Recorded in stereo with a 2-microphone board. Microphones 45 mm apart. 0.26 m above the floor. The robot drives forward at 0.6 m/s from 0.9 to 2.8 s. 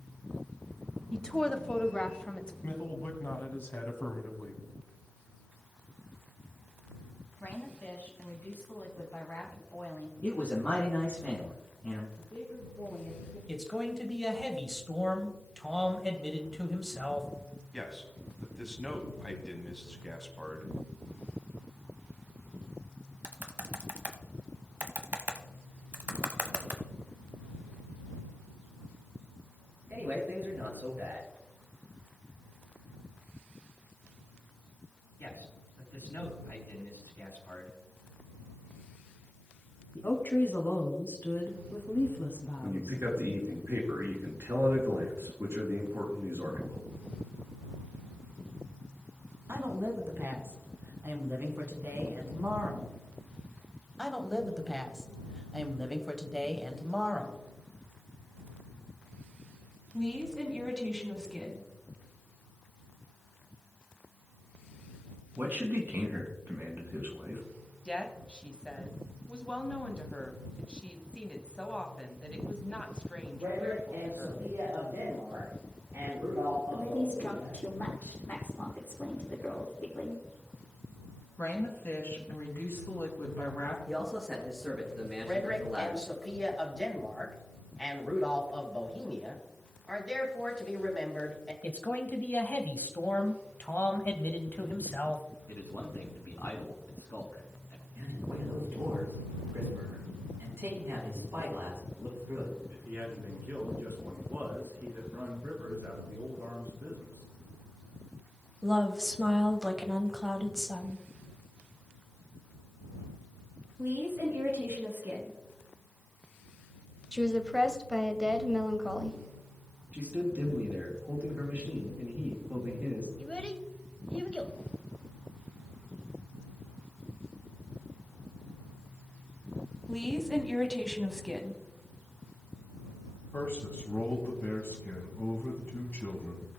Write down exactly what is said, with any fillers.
He tore the photograph from its... Smith Oldwick nodded his head affirmatively. Drain the fish and reduce the liquid by rapid boiling. It was a mighty nice family. And it's going to be a heavy storm, Tom admitted to himself. Yes, but this note, piped in Missus Gaspard. Anyway, things are not so bad. Yes, but this note, piped in Missus Gaspard. The oak trees alone stood with leafless boughs. When you pick up the evening paper, you can tell at a glance which are the important news articles. I don't live with the past. I am living for today and tomorrow. I don't live with the past. I am living for today and tomorrow. Fleas and irritation of skin. What should detain her? Demanded his wife. Death, she said, was well known to her, and she had seen it so often that it was not strange. Frederick and Sophia of Denmark and Rudolph of When he's drunk too much, Maximoff explained to the girl quickly. Drain the fish and reduce the liquid by wrapping. He also sent his servant to the mansion. Frederick and Sophia of Denmark and Rudolph of Bohemia are therefore to be remembered. It's going to be a heavy storm, Tom admitted to himself. It is one thing to be idle and sulk. And look at those dwarves, Christopher, and taking out his spyglass looks good. If he hadn't been killed just when he was, he'd have run Rivers out of the old arms business. Love smiled like an unclouded sun. Fleas and irritation of skin. She was oppressed by a dead melancholy. She stood dimly there, holding her machine, and he holding his. You ready? Here we go. Fleas and irritation of skin. Persis rolled the bear skin over the two children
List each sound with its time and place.
1.1 s a woman speaking: 15° left (ahead or behind), 1.2 m; by 2.5 s 25° left (ahead or behind), 0.9 m
2.6 s a man speaking: 50° left (ahead or behind), 1.8 m
7.4 s a woman speaking: 50° left (ahead or behind), 1.8 m
10.2 s a man speaking: 40° left (ahead or behind), 3 m
12.2 s a woman speaking: 50° left (ahead or behind), 3 m
13.5 s a man speaking: 5° left (ahead or behind), 1.7 m
17.7 s a man speaking: 5° left (ahead or behind), 1.6 m
23.2 s typing on a keyboard: 45° right (ahead or behind), 1.0 m
29.9 s a man speaking: 50° right (ahead or behind), 4 m
35.2 s a man speaking: 50° left (ahead or behind), 4 m
40.0 s a woman speaking: 50° left (ahead or behind), 1.7 m
42.6 s a man speaking: 70° right (ahead or behind), 3.5 m
49.5 s a woman speaking: 60° right (ahead or behind), 2.5 m
54.0 s a woman speaking: 5° left (ahead or behind), 1.5 m
59.9 s a woman speaking: 15° right (ahead or behind), 3 m
65.4 s a man speaking: 50° right (ahead or behind), 3 m
67.8 s a woman speaking: 25° left (ahead or behind), 1.4 m
73.4 s a man speaking: 70° right (ahead or behind), 6 m
76.7 s a woman speaking: 50° left (ahead or behind), 5 m
81.4 s a woman speaking: 70° left (ahead or behind), 3 m
83.9 s a man speaking: 5° right (ahead or behind), 4 m
85.3 s a man speaking: 20° left (ahead or behind), 2.5 m
91.6 s a man speaking: 40° left (ahead or behind), 1.3 m
95.5 s a man speaking: 60° left (ahead or behind), 3.5 m
98.0 s a man speaking: 65° right (ahead or behind), 5.5 m
102.7 s a man speaking: 50° right (ahead or behind), 3.5 m
108.6 s a woman speaking: 10° right (ahead or behind), 1.1 m
113.8 s a woman speaking: 55° right (ahead or behind), 3.5 m
117.1 s a woman speaking: 15° right (ahead or behind), 0.9 m
119.9 s a man speaking: 35° right (ahead or behind), 3 m
123.2 s a child speaking: 25° left (ahead or behind), 0.7 m
129.9 s a woman speaking: 10° left (ahead or behind), 1.5 m
133.3 s a man speaking: 50° left (ahead or behind), 2.5 m